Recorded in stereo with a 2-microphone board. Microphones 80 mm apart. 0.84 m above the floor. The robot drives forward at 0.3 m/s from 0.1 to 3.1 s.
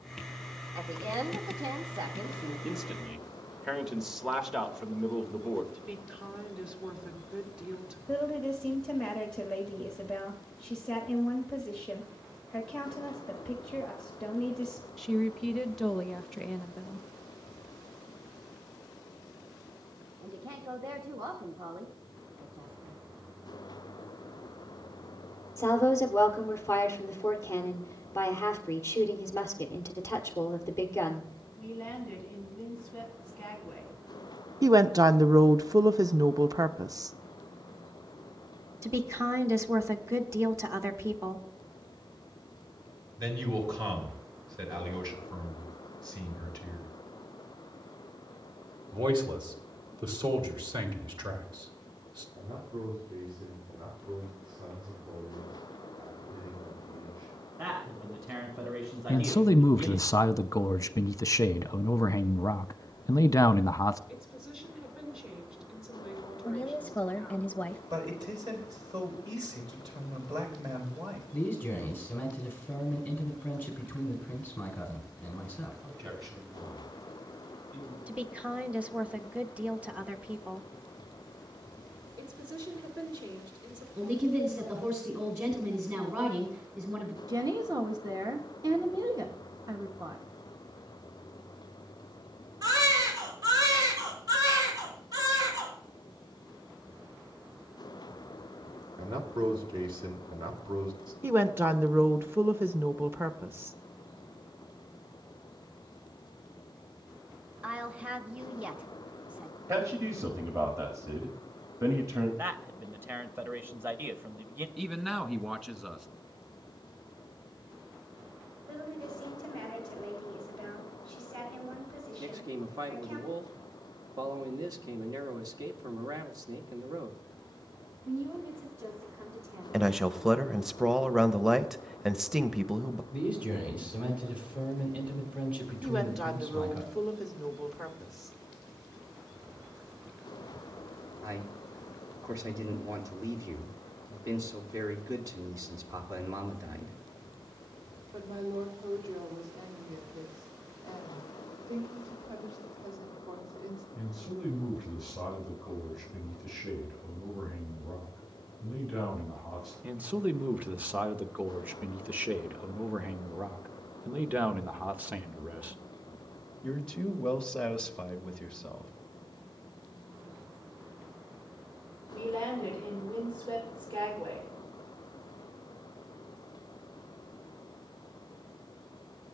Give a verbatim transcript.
At the end of the ten seconds... Instantly, Harrington slashed out from the middle of the board. To be kind is worth a good deal to... Little did it seem to matter to Lady Isabel. She sat in one position, her countenance the picture of stony dis... She repeated dully after Annabelle. And you can't go there too often, Polly. Salvos of welcome were fired from the fort cannon by a half-breed shooting his musket into the touch-hole of the big gun. We landed in wind-swept Skagway. He went down the road full of his noble purpose. To be kind is worth a good deal to other people. Then you will come, said Alyosha firmly, seeing her tear. Voiceless, the soldier sank in his tracks. That had been the Terran Federation's idea. And so they moved to the side of the gorge beneath the shade of an overhanging rock and lay down in the hot... Its position had been changed in some way. Cornelius Fuller and his wife. But it isn't so easy to turn a black man white. These journeys cemented a firm and intimate friendship between the prince, my cousin, and myself. Objection. To be kind is worth a good deal to other people. Its position had been changed. Only convinced that the horse the old gentleman is now riding is one of the... Jenny is always there, and Amelia, I replied. And up rose Jason, and up rose... He went down the road full of his noble purpose. I'll have you yet, said... Can't you do something about that, Sid? Then he turned... That had been the Terran Federation's idea from the beginning. Even now he watches us. Little did it seem to matter to Lady Isabel. She sat in one position. Next came a fight with a wolf. Following this came a narrow escape from a rattlesnake in the road. And you and Missus Joseph come to town. And I shall flutter and sprawl around the light and sting people who... These journeys cemented a firm and intimate friendship between... He went down the road full of his noble purpose. I... Of course, I didn't want to leave you. You've been so very good to me since Papa and Mama died. But my Lord Hodriel was angry at this, and, thinking to punish the peasant for his instinct... And so they moved to the side of the gorge beneath the shade of an overhanging rock, and lay down in the hot... And so they moved to the side of the gorge beneath the shade of an overhanging rock, and lay down in the hot sand to rest. You're too well satisfied with yourself. We landed in windswept Skagway.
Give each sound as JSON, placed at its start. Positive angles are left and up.
{"t": 0.8, "sound": "a woman speaking", "side_deg": -60, "distance_m": 2.0}
{"t": 2.6, "sound": "a man speaking", "side_deg": -5, "distance_m": 1.2}
{"t": 5.7, "sound": "a woman speaking", "side_deg": -10, "distance_m": 2.0}
{"t": 8.1, "sound": "a woman speaking", "side_deg": 10, "distance_m": 1.5}
{"t": 15.0, "sound": "a woman speaking", "side_deg": 5, "distance_m": 0.7}
{"t": 20.2, "sound": "a woman speaking", "side_deg": -65, "distance_m": 1.3}
{"t": 25.6, "sound": "a woman speaking", "side_deg": 35, "distance_m": 2.5}
{"t": 31.6, "sound": "a woman speaking", "side_deg": 20, "distance_m": 6.0}
{"t": 34.6, "sound": "a woman speaking", "side_deg": -50, "distance_m": 0.5}
{"t": 38.8, "sound": "a woman speaking", "side_deg": -35, "distance_m": 1.1}
{"t": 43.2, "sound": "a man speaking", "side_deg": -60, "distance_m": 4.0}
{"t": 48.9, "sound": "a man speaking", "side_deg": -80, "distance_m": 2.5}
{"t": 52.4, "sound": "a man speaking", "side_deg": -85, "distance_m": 6.0}
{"t": 57.6, "sound": "a man speaking", "side_deg": -40, "distance_m": 4.0}
{"t": 59.1, "sound": "a man speaking", "side_deg": 45, "distance_m": 0.5}
{"t": 64.1, "sound": "a woman speaking", "side_deg": -10, "distance_m": 5.5}
{"t": 66.5, "sound": "a woman speaking", "side_deg": 20, "distance_m": 0.7}
{"t": 67.9, "sound": "a man speaking", "side_deg": -65, "distance_m": 4.0}
{"t": 71.3, "sound": "a man speaking", "side_deg": 25, "distance_m": 3.0}
{"t": 75.8, "sound": "a man speaking", "side_deg": -50, "distance_m": 6.5}
{"t": 78.1, "sound": "a woman speaking", "side_deg": -15, "distance_m": 1.0}
{"t": 82.2, "sound": "a woman speaking", "side_deg": -75, "distance_m": 3.0}
{"t": 84.0, "sound": "a woman speaking", "side_deg": -40, "distance_m": 3.5}
{"t": 87.3, "sound": "a woman speaking", "side_deg": -55, "distance_m": 1.1}
{"t": 92.6, "sound": "a baby crying", "side_deg": -50, "distance_m": 5.5}
{"t": 99.0, "sound": "a man speaking", "side_deg": -80, "distance_m": 2.5}
{"t": 101.2, "sound": "a woman speaking", "side_deg": -30, "distance_m": 0.6}
{"t": 107.6, "sound": "a woman speaking", "side_deg": -15, "distance_m": 1.1}
{"t": 109.7, "sound": "a man speaking", "side_deg": -40, "distance_m": 1.8}
{"t": 112.4, "sound": "a man speaking", "side_deg": -30, "distance_m": 0.8}
{"t": 114.8, "sound": "a man speaking", "side_deg": -5, "distance_m": 0.9}
{"t": 118.7, "sound": "a woman speaking", "side_deg": -65, "distance_m": 7.5}
{"t": 122.2, "sound": "a man speaking", "side_deg": -55, "distance_m": 1.3}
{"t": 128.1, "sound": "a woman speaking", "side_deg": -35, "distance_m": 7.0}
{"t": 129.7, "sound": "a man speaking", "side_deg": -5, "distance_m": 0.6}
{"t": 133.1, "sound": "a man speaking", "side_deg": -15, "distance_m": 6.5}
{"t": 135.8, "sound": "a woman speaking", "side_deg": -5, "distance_m": 1.9}
{"t": 141.2, "sound": "a man speaking", "side_deg": -45, "distance_m": 2.0}
{"t": 148.1, "sound": "a woman speaking", "side_deg": -75, "distance_m": 3.5}
{"t": 153.9, "sound": "a man speaking", "side_deg": 0, "distance_m": 6.0}
{"t": 159.8, "sound": "a man speaking", "side_deg": -20, "distance_m": 0.8}
{"t": 166.6, "sound": "a man speaking", "side_deg": 15, "distance_m": 1.3}
{"t": 172.1, "sound": "a woman speaking", "side_deg": -75, "distance_m": 6.0}